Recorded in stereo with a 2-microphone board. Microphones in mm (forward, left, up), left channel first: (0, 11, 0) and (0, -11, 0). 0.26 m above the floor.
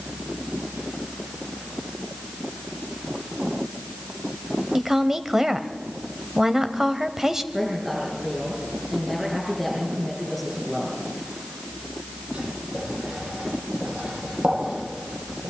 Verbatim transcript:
You call me Clara. Why not call her Patience? Frederick thought it real, and never after that anything that he wasn't in love.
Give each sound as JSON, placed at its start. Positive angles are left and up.
{"t": 4.7, "sound": "a woman speaking", "side_deg": -20, "distance_m": 1.0}
{"t": 7.5, "sound": "a woman speaking", "side_deg": 0, "distance_m": 9.0}
{"t": 12.3, "sound": "writing", "side_deg": -80, "distance_m": 10.0}